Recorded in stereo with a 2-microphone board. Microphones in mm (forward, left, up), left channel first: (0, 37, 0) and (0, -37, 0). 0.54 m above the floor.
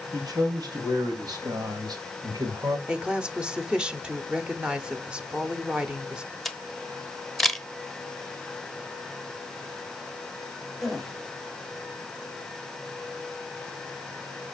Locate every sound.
0.1 s a man speaking: 70° right (ahead or behind), 4.5 m; by 2.8 s 60° right (ahead or behind), 2 m
2.9 s a woman speaking: 15° right (ahead or behind), 1.1 m
6.5 s a camera shutter: centre (ahead or behind), 0.9 m
10.8 s a gasp: centre (ahead or behind), 3.5 m